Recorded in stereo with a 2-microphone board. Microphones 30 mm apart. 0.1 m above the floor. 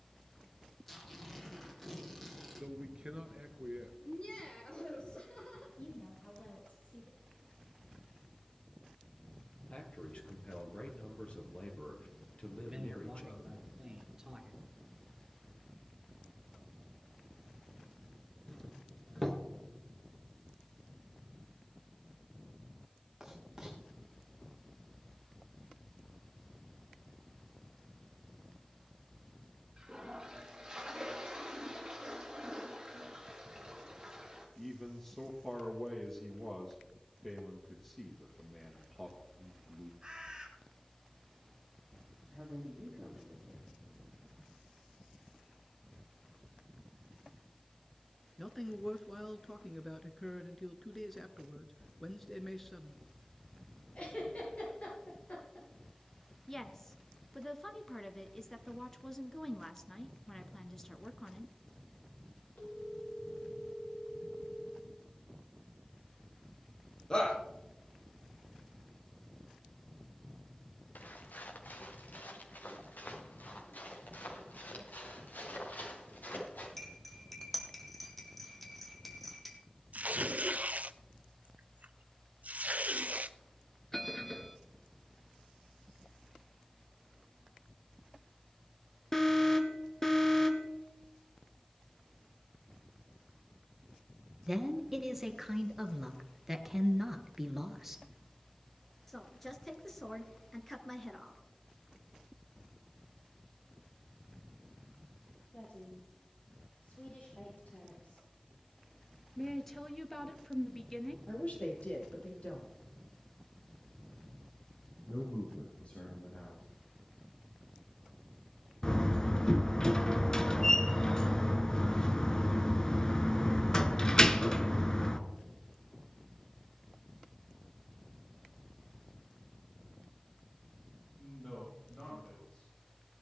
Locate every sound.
0.9 s tearing paper: 5° left (ahead or behind), 4.5 m
2.6 s a man speaking: 35° right (ahead or behind), 1.4 m
4.0 s laughter: 35° left (ahead or behind), 5 m
5.8 s a woman speaking: 65° left (ahead or behind), 3 m
9.7 s a man speaking: 45° left (ahead or behind), 3 m
12.7 s a man speaking: 25° right (ahead or behind), 2 m
18.5 s a doorbell: 15° left (ahead or behind), 1.7 m
23.2 s writing: 10° right (ahead or behind), 4 m
29.8 s a toilet flushing: 20° right (ahead or behind), 4.5 m
34.6 s a man speaking: 5° left (ahead or behind), 2.5 m
40.0 s a bird: 30° right (ahead or behind), 4.5 m
42.3 s a man speaking: 20° right (ahead or behind), 4 m
48.4 s a man speaking: 10° left (ahead or behind), 1.1 m
54.0 s a giggle: 45° left (ahead or behind), 8.5 m
56.5 s a woman speaking: 15° left (ahead or behind), 1.1 m
62.6 s a phone ringing: 60° left (ahead or behind), 8 m
67.1 s a shout: 30° left (ahead or behind), 4.5 m
71.0 s footsteps: 80° left, 2 m
76.8 s cutlery clinking: 5° left (ahead or behind), 2.5 m
79.9 s tearing paper: 60° right (ahead or behind), 0.5 m
83.9 s a bell: 10° left (ahead or behind), 0.9 m
89.1 s an alarm: 15° left (ahead or behind), 1.3 m
94.5 s a woman speaking: 10° right (ahead or behind), 1.5 m
99.1 s a woman speaking: 10° left (ahead or behind), 1.9 m
105.5 s a woman speaking: 60° left (ahead or behind), 3.5 m
109.4 s a woman speaking: 10° left (ahead or behind), 1.6 m
111.3 s a woman speaking: 50° left (ahead or behind), 3 m
115.1 s a man speaking: 50° left (ahead or behind), 4 m
118.8 s a door slam: 25° left (ahead or behind), 0.9 m
131.2 s a man speaking: 35° left (ahead or behind), 6.5 m